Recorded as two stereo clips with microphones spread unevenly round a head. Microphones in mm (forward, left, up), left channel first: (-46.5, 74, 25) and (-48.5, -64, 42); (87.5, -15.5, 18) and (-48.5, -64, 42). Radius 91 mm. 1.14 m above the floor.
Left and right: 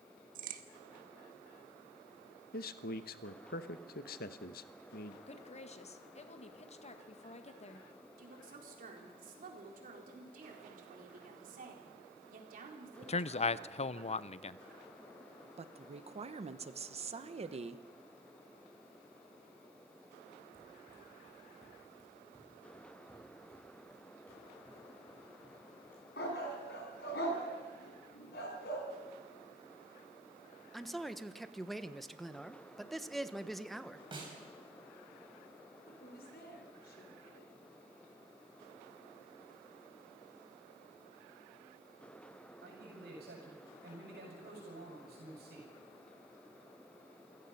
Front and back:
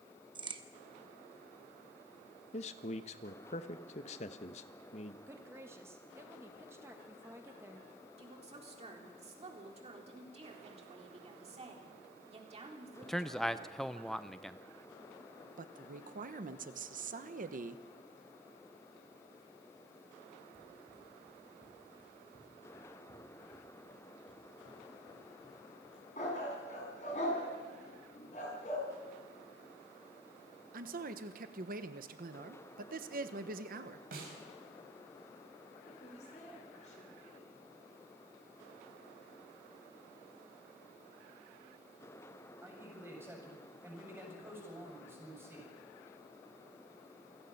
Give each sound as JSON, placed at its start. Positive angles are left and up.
{"t": 0.3, "sound": "a crack", "azimuth_deg": -105, "distance_m": 1.3}
{"t": 2.5, "sound": "a man speaking", "azimuth_deg": 70, "distance_m": 1.0}
{"t": 5.3, "sound": "a woman speaking", "azimuth_deg": 120, "distance_m": 1.8}
{"t": 8.2, "sound": "a woman speaking", "azimuth_deg": -110, "distance_m": 4.0}
{"t": 13.0, "sound": "a man speaking", "azimuth_deg": 100, "distance_m": 0.6}
{"t": 15.6, "sound": "a woman speaking", "azimuth_deg": -135, "distance_m": 1.2}
{"t": 20.5, "sound": "running footsteps", "azimuth_deg": 165, "distance_m": 4.5}
{"t": 26.2, "sound": "a dog barking", "azimuth_deg": 75, "distance_m": 4.5}
{"t": 30.7, "sound": "a man speaking", "azimuth_deg": 175, "distance_m": 1.3}
{"t": 34.1, "sound": "a snare drum", "azimuth_deg": -145, "distance_m": 5.0}
{"t": 35.9, "sound": "a woman speaking", "azimuth_deg": 75, "distance_m": 4.5}
{"t": 42.6, "sound": "a man speaking", "azimuth_deg": -85, "distance_m": 7.0}